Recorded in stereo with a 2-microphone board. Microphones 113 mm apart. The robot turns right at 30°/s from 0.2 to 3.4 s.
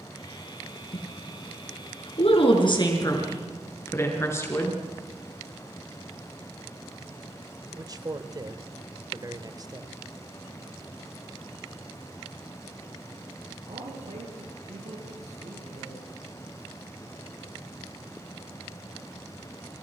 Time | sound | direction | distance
0.9 | a woman speaking | 80° left | 6 m
7.8 | a man speaking | 35° right (ahead or behind) | 1.7 m
13.7 | a man speaking | 80° right | 6.5 m